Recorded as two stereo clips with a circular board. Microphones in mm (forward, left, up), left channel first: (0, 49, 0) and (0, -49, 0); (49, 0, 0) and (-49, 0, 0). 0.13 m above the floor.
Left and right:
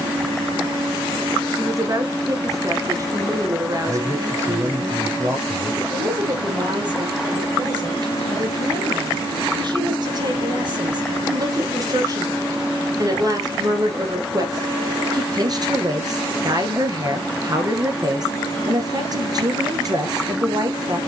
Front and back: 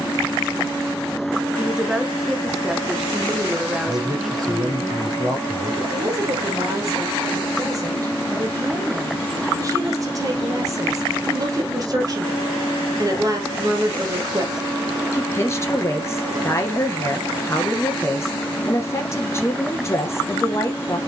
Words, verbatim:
You were about to take a step which familiar around. I didn't see anything drop me. Elizabeth and Liza were present, but ignored them. She was to take lessons. He looked at her searchingly, and at last murmured over the cliff. He pinched her legs, dyed her hair, powdered her face, and affected jubilant dress of the white frock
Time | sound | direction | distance
1.6 | a woman speaking | 100° right | 1.3 m
3.9 | a man speaking | 140° right | 3 m
5.9 | a woman speaking | 130° right | 3 m
11.3 | a woman speaking | 135° right | 3 m
15.1 | a woman speaking | 55° right | 1.7 m